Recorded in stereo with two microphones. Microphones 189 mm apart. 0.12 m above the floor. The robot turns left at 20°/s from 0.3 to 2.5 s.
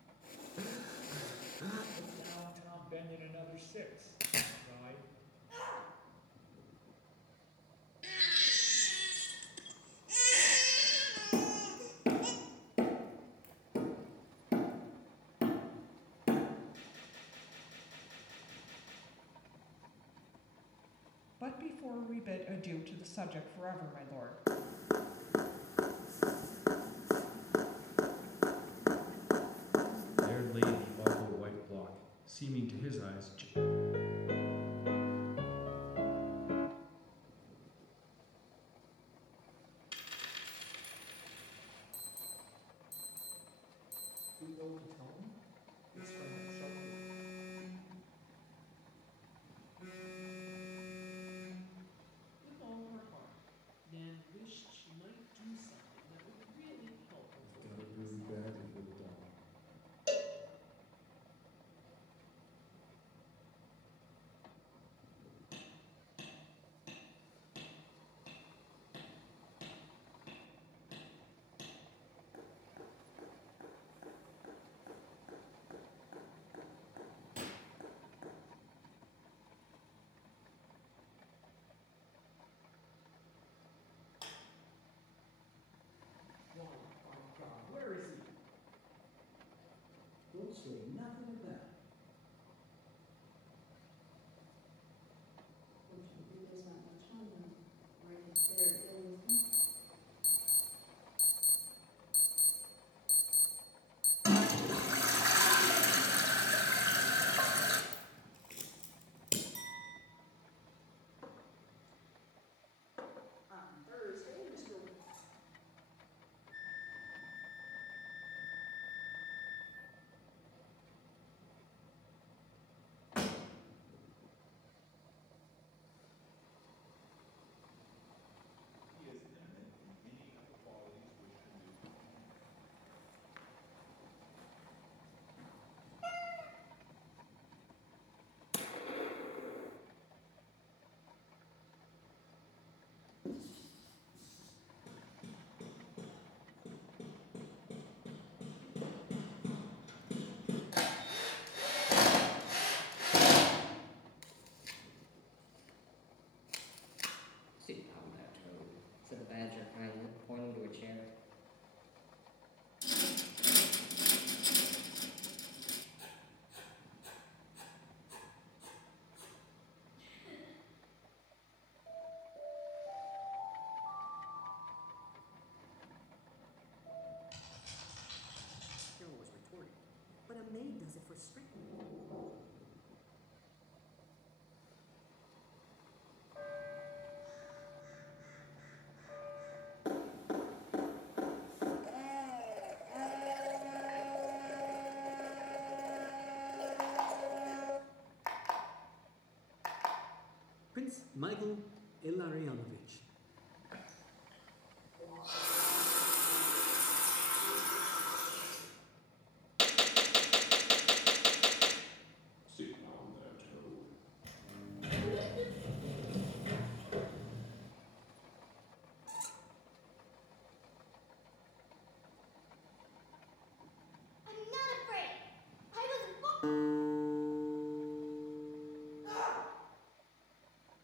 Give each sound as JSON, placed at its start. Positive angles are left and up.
{"t": 0.6, "sound": "breathing", "side_deg": -20, "distance_m": 1.1}
{"t": 1.9, "sound": "a man speaking", "side_deg": -30, "distance_m": 2.5}
{"t": 4.2, "sound": "tearing paper", "side_deg": 60, "distance_m": 1.1}
{"t": 5.5, "sound": "a shout", "side_deg": 5, "distance_m": 3.5}
{"t": 8.0, "sound": "a baby crying", "side_deg": -45, "distance_m": 1.1}
{"t": 11.3, "sound": "hammering", "side_deg": 55, "distance_m": 2.5}
{"t": 16.7, "sound": "a gunshot", "side_deg": -40, "distance_m": 5.5}
{"t": 21.4, "sound": "a woman speaking", "side_deg": 15, "distance_m": 1.6}
{"t": 24.5, "sound": "dripping", "side_deg": 15, "distance_m": 0.7}
{"t": 30.2, "sound": "a man speaking", "side_deg": 5, "distance_m": 1.7}
{"t": 33.5, "sound": "a piano", "side_deg": 35, "distance_m": 0.6}
{"t": 39.9, "sound": "a dropped coin", "side_deg": -30, "distance_m": 1.8}
{"t": 41.9, "sound": "an alarm", "side_deg": 0, "distance_m": 4.5}
{"t": 44.4, "sound": "a man speaking", "side_deg": -15, "distance_m": 5.0}
{"t": 45.9, "sound": "a phone buzzing", "side_deg": 80, "distance_m": 6.0}
{"t": 52.4, "sound": "a woman speaking", "side_deg": 40, "distance_m": 3.0}
{"t": 57.4, "sound": "a man speaking", "side_deg": 20, "distance_m": 3.0}
{"t": 60.1, "sound": "a cowbell", "side_deg": -25, "distance_m": 1.2}
{"t": 65.5, "sound": "hammering", "side_deg": 45, "distance_m": 3.5}
{"t": 72.3, "sound": "dripping", "side_deg": -50, "distance_m": 4.0}
{"t": 77.4, "sound": "a gunshot", "side_deg": -45, "distance_m": 1.1}
{"t": 84.2, "sound": "a clap", "side_deg": 25, "distance_m": 3.5}
{"t": 86.5, "sound": "a man speaking", "side_deg": 55, "distance_m": 4.5}
{"t": 90.3, "sound": "a man speaking", "side_deg": -30, "distance_m": 3.5}
{"t": 95.9, "sound": "a woman speaking", "side_deg": -30, "distance_m": 7.0}
{"t": 98.3, "sound": "an alarm", "side_deg": 25, "distance_m": 2.5}
{"t": 104.2, "sound": "a toilet flushing", "side_deg": -15, "distance_m": 1.3}
{"t": 107.9, "sound": "scissors", "side_deg": 45, "distance_m": 2.5}
{"t": 109.5, "sound": "a clink", "side_deg": 70, "distance_m": 4.0}
{"t": 111.2, "sound": "a clink", "side_deg": 15, "distance_m": 0.9}
{"t": 113.5, "sound": "a woman speaking", "side_deg": 15, "distance_m": 6.5}
{"t": 115.0, "sound": "a squeak", "side_deg": 25, "distance_m": 1.7}
{"t": 116.5, "sound": "a flute", "side_deg": 80, "distance_m": 0.6}
{"t": 123.2, "sound": "a pop", "side_deg": 5, "distance_m": 3.0}
{"t": 128.8, "sound": "a man speaking", "side_deg": 75, "distance_m": 4.5}
{"t": 131.8, "sound": "footsteps", "side_deg": 25, "distance_m": 0.7}
{"t": 136.0, "sound": "a cat meowing", "side_deg": 0, "distance_m": 1.8}
{"t": 138.5, "sound": "a gunshot", "side_deg": 35, "distance_m": 1.0}
{"t": 143.2, "sound": "writing", "side_deg": 15, "distance_m": 4.5}
{"t": 144.9, "sound": "hammering", "side_deg": 40, "distance_m": 1.8}
{"t": 150.7, "sound": "a drill", "side_deg": 55, "distance_m": 3.0}
{"t": 154.2, "sound": "chewing", "side_deg": 60, "distance_m": 1.3}
{"t": 157.6, "sound": "a man speaking", "side_deg": 50, "distance_m": 2.5}
{"t": 162.8, "sound": "a rattle", "side_deg": 20, "distance_m": 0.7}
{"t": 166.0, "sound": "writing", "side_deg": 60, "distance_m": 3.5}
{"t": 170.0, "sound": "laughter", "side_deg": -5, "distance_m": 5.0}
{"t": 171.9, "sound": "an alarm", "side_deg": 45, "distance_m": 6.0}
{"t": 177.3, "sound": "typing on a keyboard", "side_deg": -35, "distance_m": 6.5}
{"t": 179.0, "sound": "a man speaking", "side_deg": 15, "distance_m": 1.2}
{"t": 181.5, "sound": "knocking", "side_deg": 45, "distance_m": 2.5}
{"t": 186.3, "sound": "a bell", "side_deg": 0, "distance_m": 7.5}
{"t": 189.8, "sound": "dripping", "side_deg": 80, "distance_m": 6.5}
{"t": 191.8, "sound": "a blender", "side_deg": -5, "distance_m": 0.8}
{"t": 196.8, "sound": "an alarm clock", "side_deg": 15, "distance_m": 2.5}
{"t": 200.8, "sound": "a man speaking", "side_deg": -20, "distance_m": 1.1}
{"t": 203.7, "sound": "a running tap", "side_deg": 50, "distance_m": 3.0}
{"t": 209.6, "sound": "a gunshot", "side_deg": 5, "distance_m": 0.9}
{"t": 212.5, "sound": "a man speaking", "side_deg": 45, "distance_m": 4.5}
{"t": 214.2, "sound": "a sliding door", "side_deg": -35, "distance_m": 1.1}
{"t": 219.1, "sound": "a squeak", "side_deg": -65, "distance_m": 0.6}
{"t": 224.3, "sound": "a shout", "side_deg": -15, "distance_m": 3.0}
{"t": 226.4, "sound": "a guitar", "side_deg": 15, "distance_m": 1.2}
{"t": 229.1, "sound": "a shout", "side_deg": 20, "distance_m": 4.0}